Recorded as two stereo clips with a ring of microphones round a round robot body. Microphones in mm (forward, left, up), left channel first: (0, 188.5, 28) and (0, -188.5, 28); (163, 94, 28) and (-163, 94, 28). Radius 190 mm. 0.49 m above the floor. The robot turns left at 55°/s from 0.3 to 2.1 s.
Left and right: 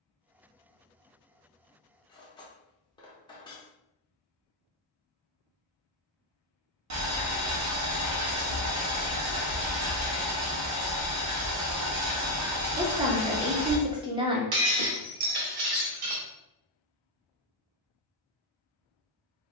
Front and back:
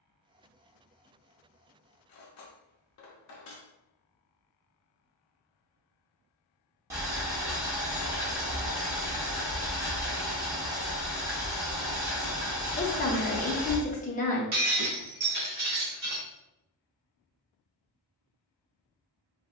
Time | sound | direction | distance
2.1 | cutlery clinking | 15° left | 0.8 m
6.9 | boiling | 105° right | 1.0 m
12.8 | a woman speaking | 30° right | 0.7 m
14.5 | breaking glass | 125° right | 0.9 m